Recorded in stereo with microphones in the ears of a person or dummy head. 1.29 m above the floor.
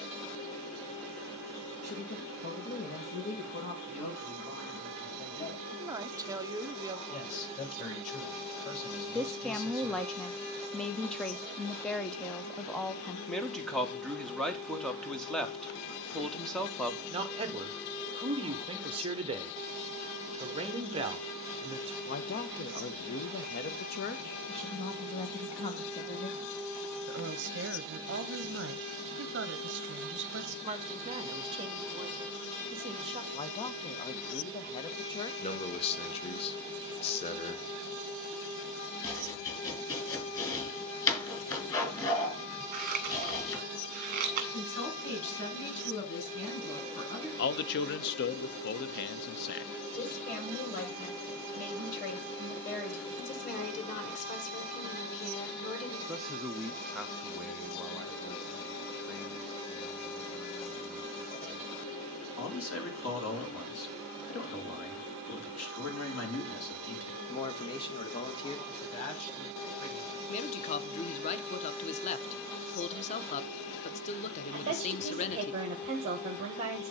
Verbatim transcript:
I tell you, William. Yes, that's very true. This family likeness may be traced in the fairy tales of all countries. Merjikov drew his right foot up to his left, pulled himself up. Now, Edward, who do you think is here today? The reigning bell. And the t- Why, Doctor, are you the head of the church? I should not have let them come, said Edward. The Earl stared with all his might. He thought it the strangest question. Once again, it was changing voices. He seemed shocked. Why, Doctor, are you the head of the church? Numberless centuries, et cetera. Consult page seventy-two of this handbook for other... All the children stood with folded hands and sang. This family likeness may be traced in the fairy tale. Princess Mary did not express her opinion of Pierre, nor did he... Thus as a week passed away while I listened to the strangest tale of a All this I recalled all at once. I don't know why, but with extraordinary minuteness of detail. More information or to volunteer? Missus Ashe? Merjikov drew his right foot up to his left, pulled himself up, but still looked at him I with the same serenity. I bet you take a paper and a pencil from Blinkiron's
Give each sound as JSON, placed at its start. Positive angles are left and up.
{"t": 1.8, "sound": "a woman speaking", "side_deg": 60, "distance_m": 2.0}
{"t": 3.9, "sound": "a man speaking", "side_deg": 40, "distance_m": 6.0}
{"t": 5.7, "sound": "a man speaking", "side_deg": -20, "distance_m": 0.7}
{"t": 7.1, "sound": "a man speaking", "side_deg": 45, "distance_m": 5.0}
{"t": 9.1, "sound": "a woman speaking", "side_deg": 5, "distance_m": 0.7}
{"t": 13.3, "sound": "a man speaking", "side_deg": 5, "distance_m": 1.3}
{"t": 17.1, "sound": "a man speaking", "side_deg": -30, "distance_m": 0.9}
{"t": 22.0, "sound": "a man speaking", "side_deg": 50, "distance_m": 0.9}
{"t": 24.5, "sound": "a woman speaking", "side_deg": 35, "distance_m": 1.6}
{"t": 27.1, "sound": "a woman speaking", "side_deg": -55, "distance_m": 0.6}
{"t": 30.6, "sound": "a woman speaking", "side_deg": -30, "distance_m": 1.2}
{"t": 33.3, "sound": "a man speaking", "side_deg": 30, "distance_m": 0.8}
{"t": 35.4, "sound": "a man speaking", "side_deg": 35, "distance_m": 1.1}
{"t": 39.0, "sound": "chopping", "side_deg": 20, "distance_m": 2.5}
{"t": 42.7, "sound": "scissors", "side_deg": -45, "distance_m": 1.5}
{"t": 44.5, "sound": "a woman speaking", "side_deg": 35, "distance_m": 7.0}
{"t": 47.4, "sound": "a man speaking", "side_deg": 60, "distance_m": 0.7}
{"t": 50.0, "sound": "a woman speaking", "side_deg": 45, "distance_m": 7.0}
{"t": 53.1, "sound": "a woman speaking", "side_deg": 45, "distance_m": 3.0}
{"t": 56.1, "sound": "a man speaking", "side_deg": 0, "distance_m": 0.6}
{"t": 62.4, "sound": "a man speaking", "side_deg": 80, "distance_m": 3.0}
{"t": 67.3, "sound": "a man speaking", "side_deg": 30, "distance_m": 1.1}
{"t": 68.7, "sound": "a man speaking", "side_deg": 40, "distance_m": 4.5}
{"t": 70.3, "sound": "a man speaking", "side_deg": 40, "distance_m": 0.8}
{"t": 74.5, "sound": "a woman speaking", "side_deg": -35, "distance_m": 1.3}